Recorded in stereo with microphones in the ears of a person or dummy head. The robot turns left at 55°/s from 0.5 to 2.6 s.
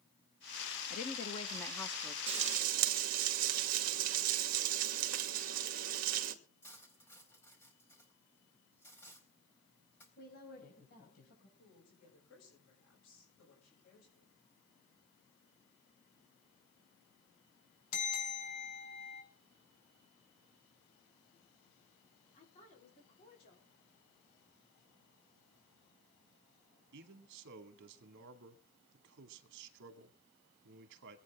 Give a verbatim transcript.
I didn't get away from that hospital. We lowered it without difficulty. Pool together person, perhaps, the one she cares for. I thought it was the cordial. Even so does the Narber, the Kosa, struggle when we try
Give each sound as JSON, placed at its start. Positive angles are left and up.
{"t": 0.9, "sound": "a woman speaking", "azimuth_deg": 65, "distance_m": 1.2}
{"t": 2.3, "sound": "frying", "side_deg": -25, "distance_m": 2.5}
{"t": 6.6, "sound": "cutlery clinking", "side_deg": 15, "distance_m": 4.0}
{"t": 10.2, "sound": "a woman speaking", "side_deg": 60, "distance_m": 5.5}
{"t": 11.6, "sound": "a woman speaking", "side_deg": 75, "distance_m": 6.0}
{"t": 17.9, "sound": "a bell", "side_deg": 45, "distance_m": 5.0}
{"t": 22.3, "sound": "a woman speaking", "side_deg": 40, "distance_m": 3.5}
{"t": 26.9, "sound": "a man speaking", "side_deg": -60, "distance_m": 2.0}